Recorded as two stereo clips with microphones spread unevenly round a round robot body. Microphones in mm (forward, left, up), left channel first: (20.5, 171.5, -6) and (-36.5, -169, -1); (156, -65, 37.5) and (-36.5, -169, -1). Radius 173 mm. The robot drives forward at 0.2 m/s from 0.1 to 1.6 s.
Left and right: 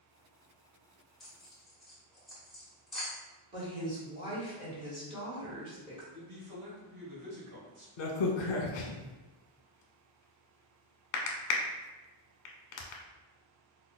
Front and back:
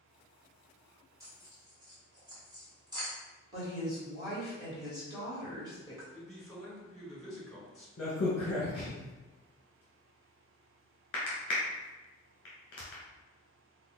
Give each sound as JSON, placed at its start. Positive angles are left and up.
{"t": 1.2, "sound": "tearing paper", "azimuth_deg": 170, "distance_m": 0.9}
{"t": 3.5, "sound": "a woman speaking", "azimuth_deg": -160, "distance_m": 1.2}
{"t": 6.1, "sound": "a man speaking", "azimuth_deg": -65, "distance_m": 2.0}
{"t": 8.0, "sound": "a crack", "azimuth_deg": 90, "distance_m": 0.7}